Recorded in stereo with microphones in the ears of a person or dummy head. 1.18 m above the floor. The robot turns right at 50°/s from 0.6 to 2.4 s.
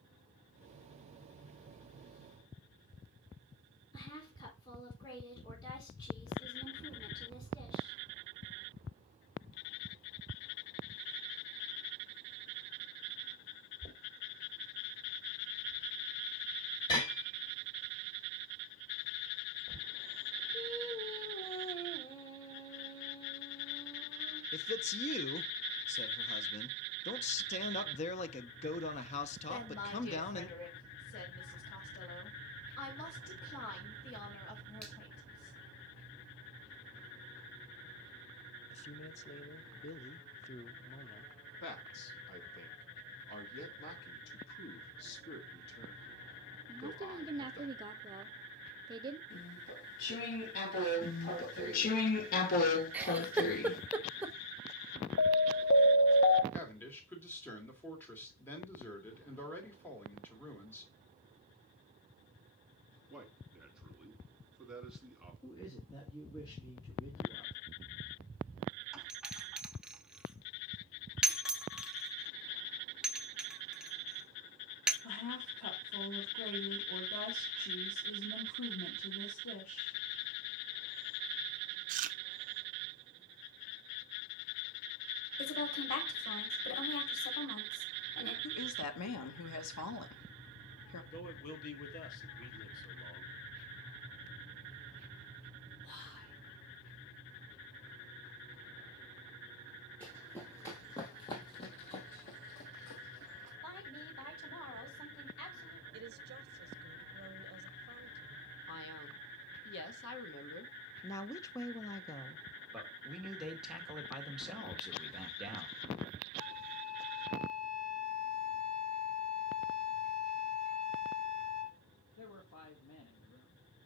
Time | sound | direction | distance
3.9 | a woman speaking | 20° left (ahead or behind) | 4.5 m
13.8 | knocking | 20° left (ahead or behind) | 3 m
20.5 | singing | 25° left (ahead or behind) | 2.5 m
24.5 | a man speaking | 30° left (ahead or behind) | 0.9 m
29.5 | a woman speaking | 60° left (ahead or behind) | 4.5 m
34.8 | a finger snap | centre (ahead or behind) | 2.5 m
38.7 | a man speaking | 30° left (ahead or behind) | 0.6 m
41.6 | a man speaking | 55° left (ahead or behind) | 2.5 m
46.7 | a woman speaking | 25° right (ahead or behind) | 0.5 m
49.3 | chewing | 50° left (ahead or behind) | 2 m
51.0 | chewing | 40° left (ahead or behind) | 1.2 m
52.9 | a giggle | 10° right (ahead or behind) | 0.8 m
55.2 | an alarm | 55° left (ahead or behind) | 0.8 m
56.5 | a man speaking | 10° left (ahead or behind) | 2 m
63.1 | a man speaking | 5° right (ahead or behind) | 2 m
65.4 | a man speaking | 20° left (ahead or behind) | 2.5 m
68.9 | a doorbell | 10° right (ahead or behind) | 0.7 m
75.0 | a woman speaking | 75° left (ahead or behind) | 2 m
81.9 | chewing | 40° right (ahead or behind) | 0.5 m
85.4 | a woman speaking | 65° left (ahead or behind) | 3 m
88.4 | a woman speaking | 80° left | 1.3 m
91.1 | a man speaking | 40° left (ahead or behind) | 1.7 m
95.8 | whispering | 60° left (ahead or behind) | 3.5 m
100.0 | running footsteps | 5° left (ahead or behind) | 2.5 m
103.6 | a woman speaking | 75° left (ahead or behind) | 5 m
105.9 | a woman speaking | 55° right (ahead or behind) | 0.7 m
108.7 | a man speaking | 55° left (ahead or behind) | 1.4 m
111.0 | a woman speaking | 15° left (ahead or behind) | 0.9 m
112.7 | a man speaking | 5° right (ahead or behind) | 1.6 m
116.4 | a flute | 80° left | 3 m
122.2 | a man speaking | 75° left (ahead or behind) | 1.4 m